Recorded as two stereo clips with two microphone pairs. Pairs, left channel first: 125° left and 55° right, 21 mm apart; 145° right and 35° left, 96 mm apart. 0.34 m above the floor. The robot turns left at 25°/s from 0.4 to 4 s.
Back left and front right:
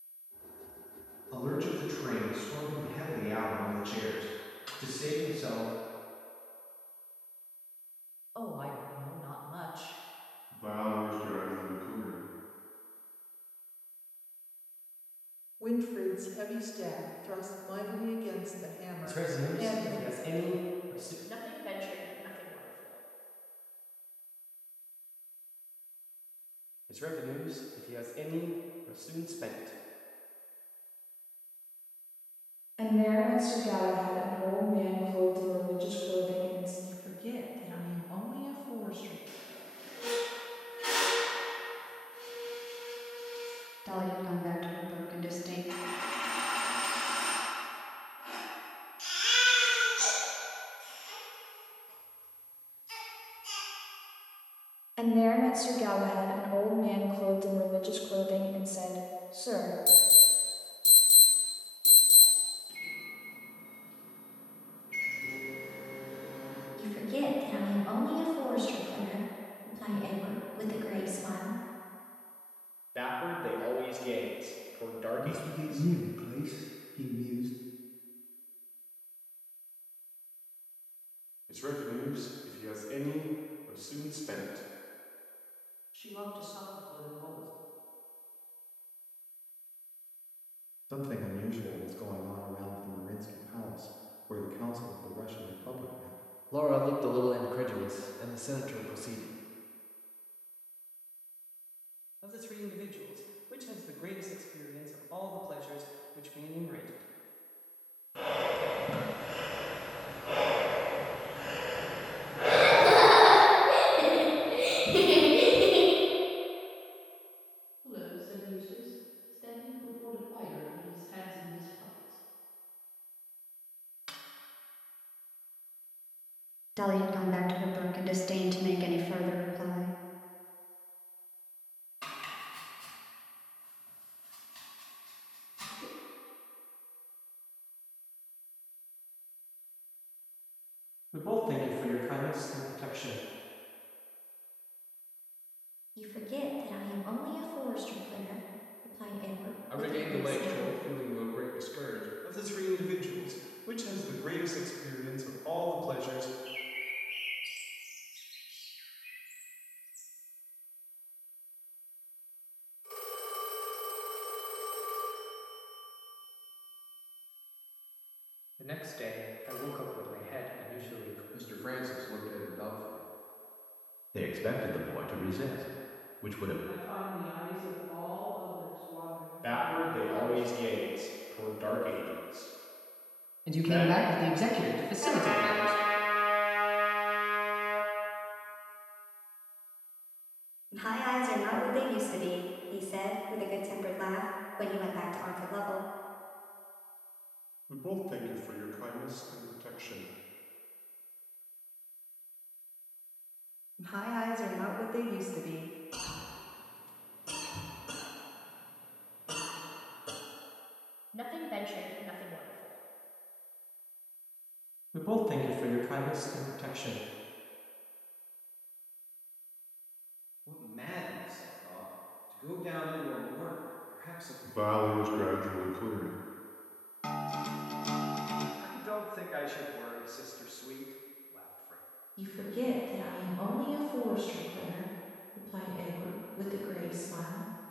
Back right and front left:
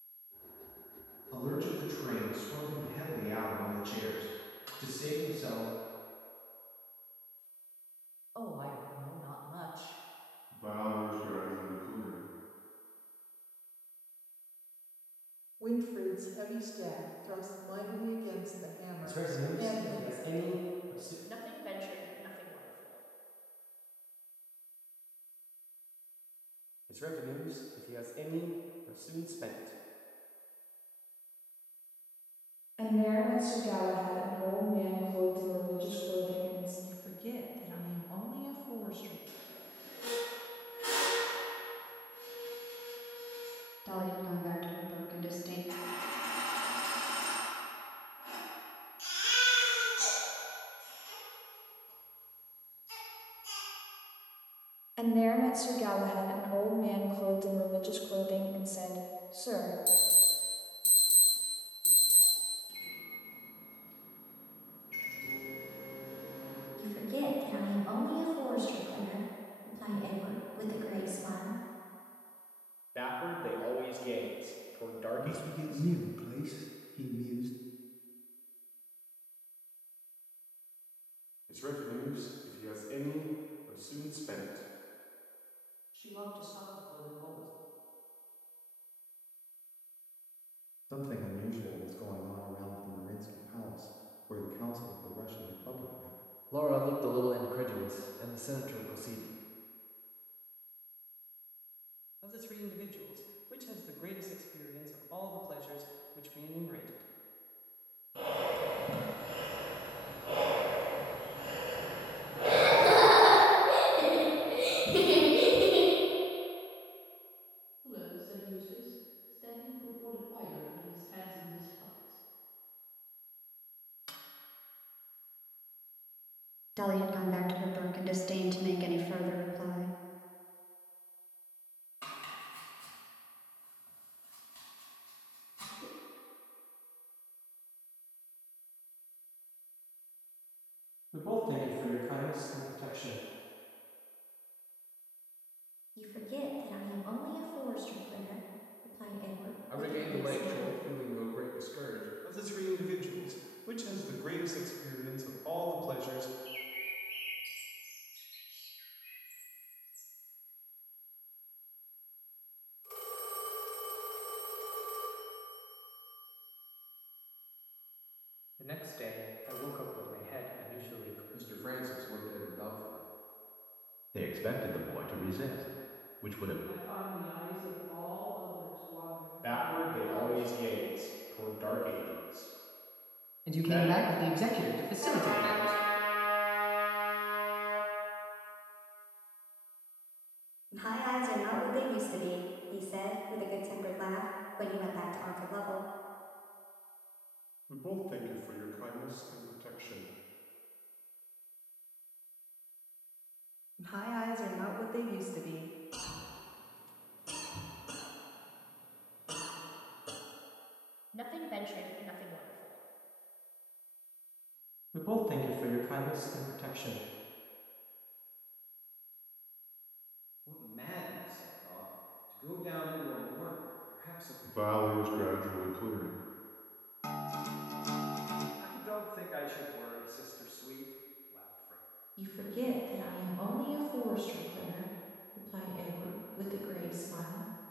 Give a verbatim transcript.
Allergic to the train swung him heavily out among the chairs. To save himself, Oh, I don't know, not much. Wow, where's your eyes in the cooler? Winfried's heavy staff thrust mightily against the hammer. As far as news, and if you have any... Nothing ventured, nothing wonderful. His revenues, if he has any, are soon spent. And there went Sir Galahad, an old man clothed in religious clothing, and you forget that I am only a forester. Dolly had gone back to her book and distinct. And there met Sir Galahad, an old man clothed in religious clothing, and said, Sir, you forget that I am only a forester, Clara, replied Edward with a grave smile. Backward they always gaze, toward darkest we get near the place, he mused. His revenues, if he has any, are soon spent. She loved to suffer for the gold. Something unusual was going on around the Marinsky Palace, where the Council of the Russian Republic met. Laura looked a little incredulous, and the senator proceeded. Of the three individuals, which has the greatest experience of all the pleasures which we enumerated? Hello, said Eustace, standing before the fire with his hands in his pockets. Dolly had gone back to her book and disdained to make any further reply. We both thank you for your kindness and protection. You forget that I am only a forester, Clara, replied Edward. I regained the leg trail, feeling no great discouragement. Of the three individuals, which has the greatest experience of all the pleasures? The next day, I woke up with my head unusually. Mister Francis looked at him doubtfully. They expected the boy to resist, which would have... I find the eyes of all others wandering. Backward they always gaze, toward dark ages. And you came then... back with the executor to facilitate matters. My eyes are not what they used to be, he said, with a good-tempered laugh, when he went back to Arthur Lovell. We both thank you for your kindness and protection. My eyes are not what they used to be. Nothing ventured, nothing wonderful. We both thank you for your kindness and protection. What madness, I thought, to go down into a mortar, perhaps a... The valley was gradually clearing. I don't think I should worry, Sister Sweet, laughed Frank. You forget that I am only a forester, Clara, replied Edward with a grave smile.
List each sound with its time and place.
1.3 s a man speaking: 160° right, 2 m; by 5.7 s 130° left, 2 m
4.7 s a snare drum: 80° left, 1.4 m
8.3 s a woman speaking: 35° left, 1.3 m
10.5 s a man speaking: 95° left, 1.7 m
15.6 s a woman speaking: 30° left, 1.1 m
19.0 s a man speaking: 50° left, 1.6 m
21.2 s a woman speaking: 115° left, 1.3 m
26.9 s a man speaking: 5° left, 1.0 m
32.8 s a woman speaking: 155° left, 1.3 m
36.8 s a woman speaking: 130° left, 1.5 m
39.3 s a squeak: 145° left, 2.5 m
43.9 s a woman speaking: 160° right, 1.3 m
45.7 s a dropped coin: 155° left, 2.5 m
49.0 s a baby crying: 150° left, 2 m
55.0 s a woman speaking: 125° left, 1.0 m
59.9 s an alarm: 105° left, 2 m
62.7 s a microwave: 130° left, 1.9 m
66.8 s a woman speaking: 85° left, 1.9 m
73.0 s a man speaking: 100° right, 1.1 m
75.1 s a man speaking: 50° right, 1.1 m
81.5 s a man speaking: 170° left, 1.7 m
85.9 s a woman speaking: 70° left, 1.9 m
90.9 s a man speaking: 155° right, 1.1 m
96.5 s a man speaking: 25° left, 1.0 m
102.2 s a man speaking: 65° right, 1.1 m
108.2 s breathing: 30° left, 1.3 m
112.4 s laughter: 115° left, 2 m
117.8 s a woman speaking: 115° left, 2.0 m
124.1 s a snare drum: 95° right, 0.7 m
126.8 s a woman speaking: 130° left, 0.8 m
132.0 s chopping: 160° left, 2 m
135.8 s a whoosh: 50° left, 2.5 m
141.1 s a man speaking: 50° left, 1.9 m
146.0 s a woman speaking: 160° right, 1.2 m
149.7 s a man speaking: 50° left, 1.2 m
152.2 s a man speaking: 105° left, 1.3 m
156.4 s a bird: 115° right, 1.1 m
162.8 s a phone ringing: 135° left, 2 m
168.6 s a man speaking: 155° left, 1.3 m
171.3 s a man speaking: 95° left, 1.8 m
174.1 s a man speaking: 90° left, 0.8 m
176.7 s a woman speaking: 100° left, 2.5 m
179.4 s a man speaking: 160° right, 1.7 m
183.5 s a man speaking: 40° right, 1.0 m
185.0 s a trumpet: 20° left, 1.1 m
190.7 s a woman speaking: 35° left, 1.4 m
197.7 s a man speaking: straight behind, 0.9 m
203.8 s a woman speaking: 50° right, 0.9 m
205.9 s a cough: 125° left, 1.0 m
211.1 s a woman speaking: 55° right, 1.0 m
214.9 s a man speaking: 20° right, 1.2 m
220.5 s a man speaking: 175° left, 1.2 m
224.4 s a man speaking: 15° right, 0.9 m
227.0 s a guitar: 155° left, 0.6 m
228.6 s a man speaking: 150° left, 1.7 m
232.2 s a woman speaking: 115° left, 1.0 m